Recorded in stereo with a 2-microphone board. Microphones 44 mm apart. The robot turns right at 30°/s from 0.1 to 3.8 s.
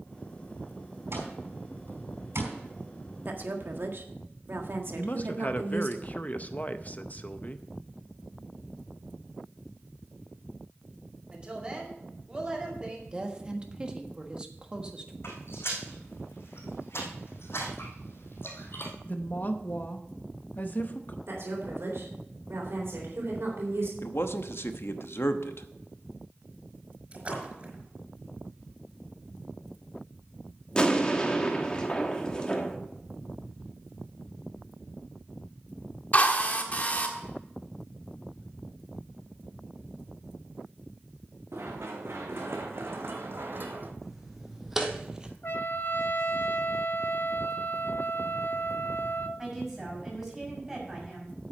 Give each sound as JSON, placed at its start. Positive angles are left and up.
{"t": 1.1, "sound": "an alarm clock", "side_deg": -70, "distance_m": 4.5}
{"t": 3.2, "sound": "a woman speaking", "side_deg": -45, "distance_m": 1.5}
{"t": 5.0, "sound": "a man speaking", "side_deg": 40, "distance_m": 0.6}
{"t": 11.3, "sound": "a woman speaking", "side_deg": -25, "distance_m": 3.0}
{"t": 13.1, "sound": "a woman speaking", "side_deg": -20, "distance_m": 1.4}
{"t": 15.2, "sound": "footsteps", "side_deg": 70, "distance_m": 4.0}
{"t": 19.1, "sound": "a woman speaking", "side_deg": 45, "distance_m": 0.8}
{"t": 21.3, "sound": "a woman speaking", "side_deg": -70, "distance_m": 4.0}
{"t": 24.0, "sound": "a man speaking", "side_deg": 70, "distance_m": 0.9}
{"t": 27.1, "sound": "a splash", "side_deg": -30, "distance_m": 4.5}
{"t": 30.8, "sound": "an explosion", "side_deg": 20, "distance_m": 1.3}
{"t": 36.1, "sound": "a drill", "side_deg": 40, "distance_m": 1.5}
{"t": 41.5, "sound": "running footsteps", "side_deg": -75, "distance_m": 3.0}
{"t": 44.0, "sound": "footsteps", "side_deg": -5, "distance_m": 2.5}
{"t": 45.4, "sound": "a trumpet", "side_deg": 60, "distance_m": 0.8}
{"t": 49.4, "sound": "a woman speaking", "side_deg": -10, "distance_m": 5.5}